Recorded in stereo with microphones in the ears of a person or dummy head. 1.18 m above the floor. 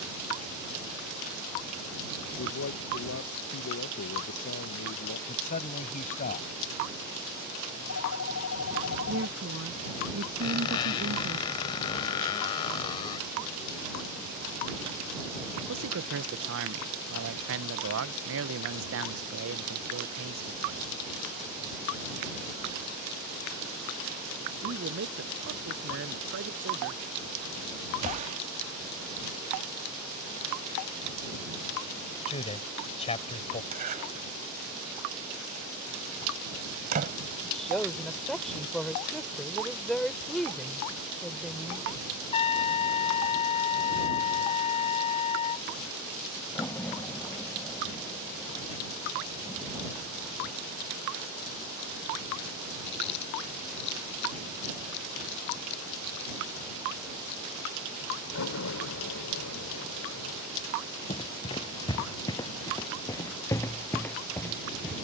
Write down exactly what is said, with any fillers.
We've watched the last silhouette of the town move left, but suddenly he stopped. Therefore, it seemed that the Incas... Pussy prefers to charm me, while our friend the dog merely runs down his prey until it really pains me. We will make the toothless man private soldier. Judith, Chapter four. Shows an affection for her sister that is very pleasing, said Damien.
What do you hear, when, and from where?
2.4 s a man speaking: 70° left (ahead or behind)
5.3 s a man speaking: 40° left (ahead or behind)
7.7 s a phone ringing: 85° left
9.1 s a woman speaking: 55° right (ahead or behind)
10.4 s a squeak: 15° left (ahead or behind)
15.7 s a man speaking: 65° right (ahead or behind)
24.6 s a man speaking: 55° right (ahead or behind)
28.0 s a gunshot: 35° right (ahead or behind)
32.3 s a man speaking: 30° left (ahead or behind)
33.7 s a zipper: 40° right (ahead or behind)
37.4 s a woman speaking: 5° left (ahead or behind)
42.3 s a trumpet: 30° left (ahead or behind)
46.5 s a door slam: 10° left (ahead or behind)
52.9 s chewing: 60° left (ahead or behind)
58.2 s a door slam: 85° left
61.1 s running footsteps: 25° left (ahead or behind); by 65.0 s 10° left (ahead or behind)